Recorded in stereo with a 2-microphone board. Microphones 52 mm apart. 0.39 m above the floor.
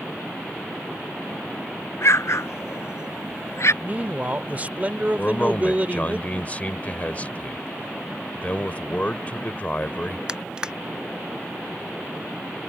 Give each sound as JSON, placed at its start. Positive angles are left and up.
{"t": 2.0, "sound": "an explosion", "side_deg": 60}
{"t": 3.8, "sound": "a man speaking", "side_deg": -30}
{"t": 5.2, "sound": "a man speaking", "side_deg": 30}
{"t": 10.3, "sound": "crushing", "side_deg": -15}